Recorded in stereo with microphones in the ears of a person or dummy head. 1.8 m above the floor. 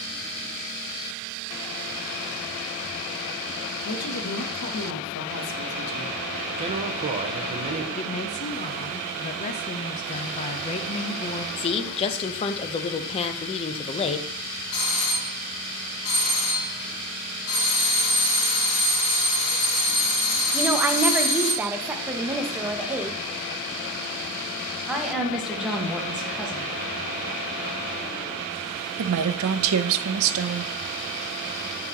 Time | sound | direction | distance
3.9 | a woman speaking | 75° left (ahead or behind) | 1.0 m
6.6 | a man speaking | 30° right (ahead or behind) | 0.6 m
8.0 | a woman speaking | 30° left (ahead or behind) | 0.6 m
11.6 | a woman speaking | 35° left (ahead or behind) | 0.5 m
14.7 | a doorbell | 80° left | 1.6 m
20.5 | a woman speaking | 10° right (ahead or behind) | 0.6 m
24.9 | a woman speaking | centre (ahead or behind) | 1.1 m
29.0 | a woman speaking | 75° right (ahead or behind) | 0.6 m